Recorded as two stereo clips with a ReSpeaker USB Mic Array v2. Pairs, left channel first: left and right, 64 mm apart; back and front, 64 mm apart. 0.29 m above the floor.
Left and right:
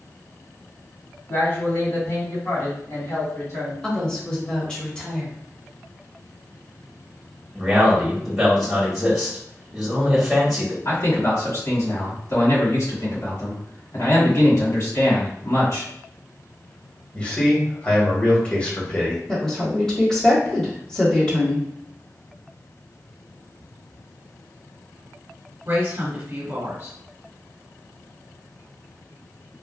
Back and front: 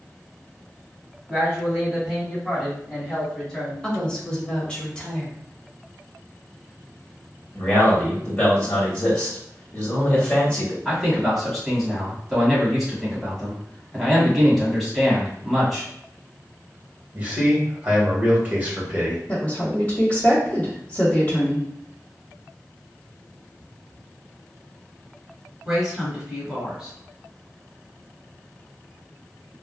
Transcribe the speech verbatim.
Gradually the pain departed and health returned. Atlas was about to retire. In reality, the bell does not exist. It is only a fancy that... I think about such things now, though I never used to think about them, and I am beginning to understand much. You see, I am a real case for pity. That was hardly to be expected, said the attorney. Grace hummed a few bars.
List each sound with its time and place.
1.3 s a man speaking: 70° left, 1.9 m; by 3.7 s 100° left, 2.5 m
3.8 s a woman speaking: 135° left, 1.0 m
7.5 s a man speaking: 160° right, 1.0 m
10.8 s a man speaking: 90° left, 1.8 m
17.1 s a man speaking: 45° left, 1.1 m
19.3 s a woman speaking: 160° left, 1.3 m
25.6 s a woman speaking: 75° right, 1.3 m